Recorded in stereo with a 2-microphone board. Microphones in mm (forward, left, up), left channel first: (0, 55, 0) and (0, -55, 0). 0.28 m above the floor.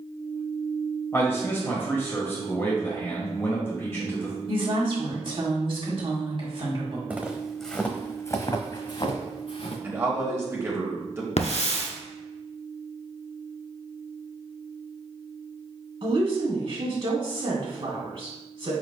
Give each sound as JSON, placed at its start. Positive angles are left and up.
{"t": 1.1, "sound": "a man speaking", "side_deg": 20, "distance_m": 1.1}
{"t": 4.5, "sound": "a woman speaking", "side_deg": -50, "distance_m": 1.7}
{"t": 7.1, "sound": "footsteps", "side_deg": -15, "distance_m": 0.8}
{"t": 9.8, "sound": "a man speaking", "side_deg": -20, "distance_m": 1.0}
{"t": 11.4, "sound": "a hiss", "side_deg": 70, "distance_m": 1.0}
{"t": 16.0, "sound": "a woman speaking", "side_deg": -55, "distance_m": 1.7}